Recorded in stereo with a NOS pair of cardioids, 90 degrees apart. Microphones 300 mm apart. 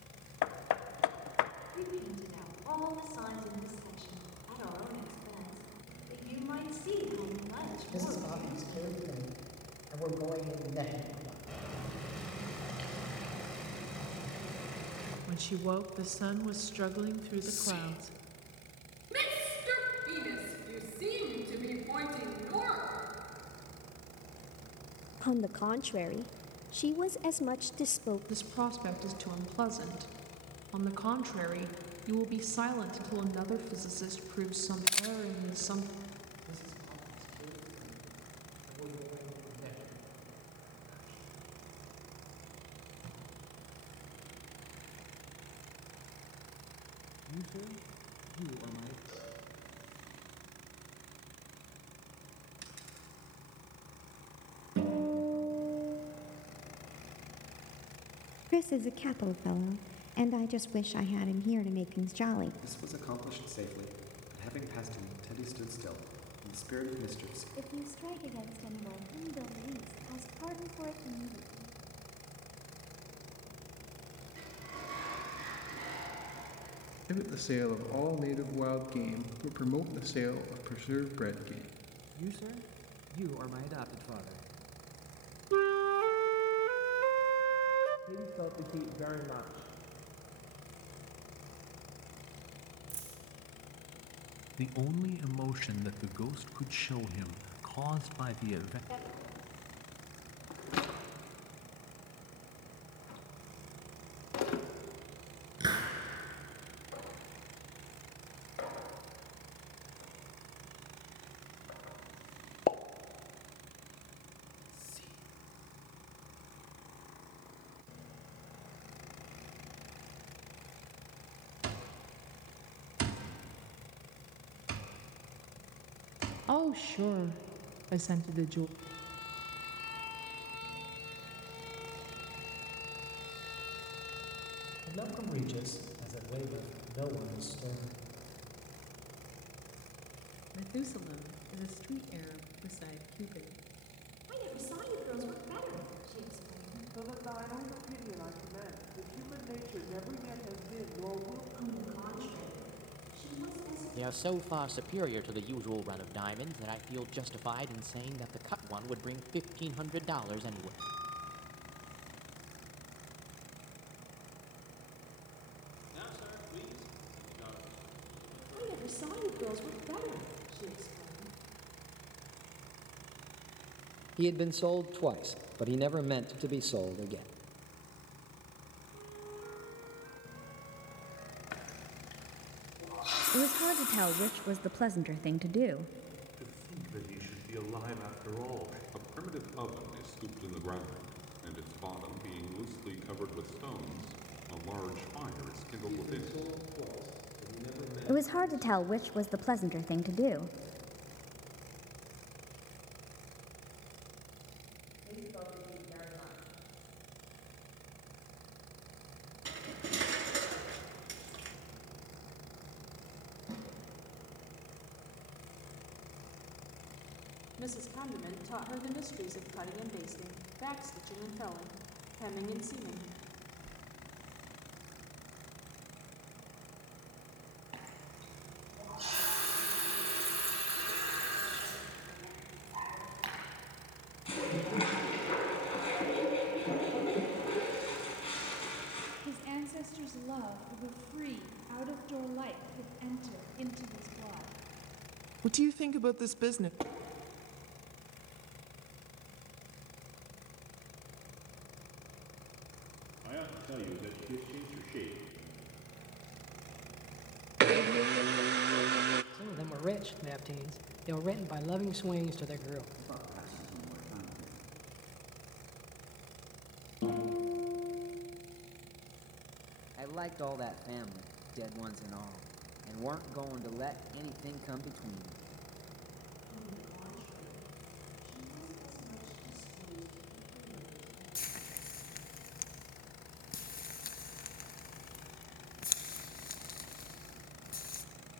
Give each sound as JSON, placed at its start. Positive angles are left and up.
{"t": 0.4, "sound": "hammering", "azimuth_deg": 70, "distance_m": 0.8}
{"t": 1.7, "sound": "a woman speaking", "azimuth_deg": 65, "distance_m": 4.5}
{"t": 7.9, "sound": "a man speaking", "azimuth_deg": 10, "distance_m": 7.5}
{"t": 11.5, "sound": "boiling", "azimuth_deg": 5, "distance_m": 5.5}
{"t": 15.3, "sound": "a woman speaking", "azimuth_deg": -60, "distance_m": 1.6}
{"t": 17.4, "sound": "whispering", "azimuth_deg": 60, "distance_m": 0.5}
{"t": 19.1, "sound": "a shout", "azimuth_deg": -35, "distance_m": 4.5}
{"t": 25.2, "sound": "a woman speaking", "azimuth_deg": 25, "distance_m": 0.6}
{"t": 28.3, "sound": "a woman speaking", "azimuth_deg": -65, "distance_m": 2.5}
{"t": 34.9, "sound": "a camera shutter", "azimuth_deg": 5, "distance_m": 1.0}
{"t": 36.4, "sound": "a man speaking", "azimuth_deg": -65, "distance_m": 6.0}
{"t": 43.0, "sound": "tape being pulled", "azimuth_deg": -65, "distance_m": 3.0}
{"t": 47.2, "sound": "a man speaking", "azimuth_deg": 50, "distance_m": 1.7}
{"t": 49.1, "sound": "a cowbell", "azimuth_deg": 50, "distance_m": 7.5}
{"t": 52.6, "sound": "a dropped coin", "azimuth_deg": -40, "distance_m": 3.5}
{"t": 54.8, "sound": "a guitar", "azimuth_deg": -65, "distance_m": 8.5}
{"t": 58.5, "sound": "a woman speaking", "azimuth_deg": 25, "distance_m": 0.6}
{"t": 62.6, "sound": "a man speaking", "azimuth_deg": 60, "distance_m": 3.0}
{"t": 67.6, "sound": "a woman speaking", "azimuth_deg": 10, "distance_m": 2.5}
{"t": 74.3, "sound": "a sliding door", "azimuth_deg": -50, "distance_m": 8.5}
{"t": 77.1, "sound": "a man speaking", "azimuth_deg": 40, "distance_m": 1.8}
{"t": 82.2, "sound": "a man speaking", "azimuth_deg": -60, "distance_m": 1.5}
{"t": 85.5, "sound": "a flute", "azimuth_deg": -65, "distance_m": 0.6}
{"t": 88.1, "sound": "a woman speaking", "azimuth_deg": 30, "distance_m": 1.3}
{"t": 92.9, "sound": "a dropped coin", "azimuth_deg": -50, "distance_m": 5.0}
{"t": 94.6, "sound": "a man speaking", "azimuth_deg": 65, "distance_m": 0.9}
{"t": 98.9, "sound": "a drawer", "azimuth_deg": 65, "distance_m": 1.4}
{"t": 105.6, "sound": "a hiss", "azimuth_deg": -15, "distance_m": 5.0}
{"t": 106.9, "sound": "a clink", "azimuth_deg": 45, "distance_m": 4.5}
{"t": 112.7, "sound": "a pop", "azimuth_deg": 30, "distance_m": 0.6}
{"t": 114.7, "sound": "whispering", "azimuth_deg": 60, "distance_m": 2.0}
{"t": 121.6, "sound": "an alarm clock", "azimuth_deg": -50, "distance_m": 2.0}
{"t": 126.5, "sound": "a woman speaking", "azimuth_deg": -40, "distance_m": 0.7}
{"t": 128.8, "sound": "a violin", "azimuth_deg": 65, "distance_m": 5.0}
{"t": 134.9, "sound": "a man speaking", "azimuth_deg": 20, "distance_m": 4.5}
{"t": 140.5, "sound": "a woman speaking", "azimuth_deg": 40, "distance_m": 2.0}
{"t": 144.3, "sound": "a woman speaking", "azimuth_deg": -55, "distance_m": 5.0}
{"t": 146.9, "sound": "a woman speaking", "azimuth_deg": -5, "distance_m": 2.5}
{"t": 151.5, "sound": "a woman speaking", "azimuth_deg": -55, "distance_m": 9.0}
{"t": 153.9, "sound": "a man speaking", "azimuth_deg": -15, "distance_m": 0.9}
{"t": 160.8, "sound": "a piano", "azimuth_deg": -15, "distance_m": 1.9}
{"t": 165.9, "sound": "a man speaking", "azimuth_deg": 70, "distance_m": 3.5}
{"t": 168.6, "sound": "a woman speaking", "azimuth_deg": -15, "distance_m": 4.0}
{"t": 174.2, "sound": "a man speaking", "azimuth_deg": -20, "distance_m": 0.9}
{"t": 178.9, "sound": "a flute", "azimuth_deg": -60, "distance_m": 4.0}
{"t": 181.5, "sound": "a running tap", "azimuth_deg": 60, "distance_m": 2.5}
{"t": 183.3, "sound": "a woman speaking", "azimuth_deg": -35, "distance_m": 0.7}
{"t": 186.4, "sound": "a man speaking", "azimuth_deg": -10, "distance_m": 5.0}
{"t": 188.9, "sound": "a man speaking", "azimuth_deg": 0, "distance_m": 3.0}
{"t": 195.8, "sound": "a man speaking", "azimuth_deg": 45, "distance_m": 3.5}
{"t": 198.1, "sound": "a woman speaking", "azimuth_deg": 10, "distance_m": 0.8}
{"t": 205.1, "sound": "a woman speaking", "azimuth_deg": 20, "distance_m": 8.0}
{"t": 209.4, "sound": "cutlery clinking", "azimuth_deg": -40, "distance_m": 1.8}
{"t": 213.5, "sound": "a snare drum", "azimuth_deg": -10, "distance_m": 6.5}
{"t": 217.6, "sound": "a woman speaking", "azimuth_deg": 10, "distance_m": 3.0}
{"t": 223.7, "sound": "a whoosh", "azimuth_deg": -70, "distance_m": 1.5}
{"t": 227.7, "sound": "a running tap", "azimuth_deg": -20, "distance_m": 6.0}
{"t": 234.3, "sound": "dishes clattering", "azimuth_deg": 20, "distance_m": 7.5}
{"t": 239.2, "sound": "a woman speaking", "azimuth_deg": -20, "distance_m": 3.0}
{"t": 245.4, "sound": "a woman speaking", "azimuth_deg": -60, "distance_m": 0.5}
{"t": 246.8, "sound": "tapping", "azimuth_deg": -20, "distance_m": 1.9}
{"t": 253.2, "sound": "a man speaking", "azimuth_deg": -35, "distance_m": 3.0}
{"t": 257.6, "sound": "a blender", "azimuth_deg": -35, "distance_m": 0.6}
{"t": 259.3, "sound": "a man speaking", "azimuth_deg": 0, "distance_m": 1.5}
{"t": 263.0, "sound": "a man speaking", "azimuth_deg": -70, "distance_m": 3.0}
{"t": 267.0, "sound": "a guitar", "azimuth_deg": 50, "distance_m": 8.5}
{"t": 270.0, "sound": "a man speaking", "azimuth_deg": -15, "distance_m": 1.2}
{"t": 276.4, "sound": "a woman speaking", "azimuth_deg": 55, "distance_m": 7.5}
{"t": 281.4, "sound": "frying", "azimuth_deg": 30, "distance_m": 1.1}